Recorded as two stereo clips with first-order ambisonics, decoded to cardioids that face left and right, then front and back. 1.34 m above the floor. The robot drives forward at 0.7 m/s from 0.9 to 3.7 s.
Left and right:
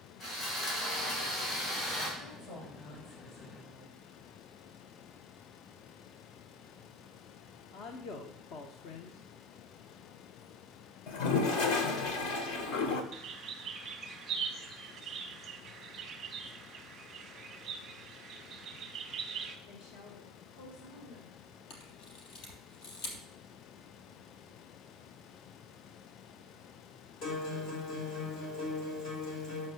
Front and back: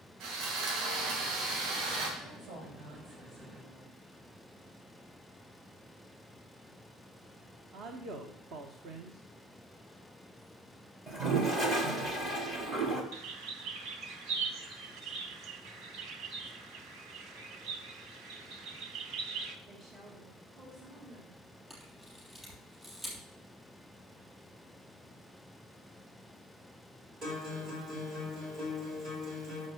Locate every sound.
0.2 s sawing: 155° left, 3 m; by 2.1 s 160° left, 4 m
2.2 s a woman speaking: 145° left, 5.5 m; by 4.0 s 150° left, 6.5 m
7.7 s a man speaking: 135° left, 0.9 m
11.1 s a toilet flushing: 115° left, 1.2 m
13.1 s a bird: 150° right, 0.9 m
19.7 s a woman speaking: 125° left, 2 m
21.7 s a camera shutter: 95° left, 3 m
27.2 s a guitar: 135° left, 3.5 m